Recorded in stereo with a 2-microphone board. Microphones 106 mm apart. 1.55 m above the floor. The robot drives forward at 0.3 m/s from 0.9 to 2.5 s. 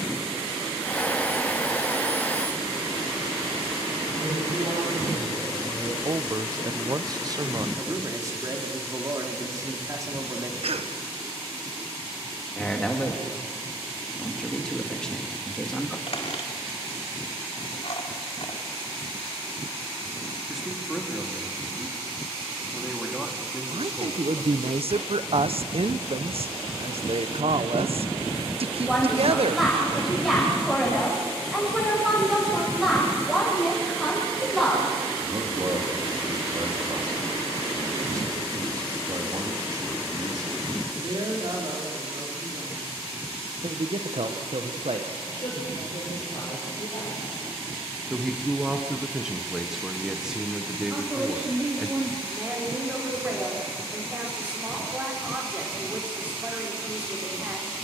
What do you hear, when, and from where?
4.2 s a man speaking: 40° right (ahead or behind), 9.5 m
6.0 s a man speaking: 35° right (ahead or behind), 0.6 m
7.8 s a man speaking: 35° right (ahead or behind), 3 m
10.6 s a cough: 65° right (ahead or behind), 1.1 m
12.6 s a man speaking: 5° left (ahead or behind), 2 m
16.1 s a squeak: 65° left (ahead or behind), 1.9 m
20.5 s a man speaking: centre (ahead or behind), 2.5 m
23.7 s a woman speaking: 65° right (ahead or behind), 0.8 m
28.9 s a woman speaking: centre (ahead or behind), 8 m
35.2 s a man speaking: 35° right (ahead or behind), 3 m
40.8 s a woman speaking: 50° right (ahead or behind), 4.5 m
43.6 s a man speaking: 70° right (ahead or behind), 1.2 m
45.3 s a woman speaking: 55° left (ahead or behind), 6 m
48.1 s a man speaking: 5° right (ahead or behind), 1.0 m
50.9 s a woman speaking: 15° right (ahead or behind), 3.5 m
52.3 s a woman speaking: 15° right (ahead or behind), 5 m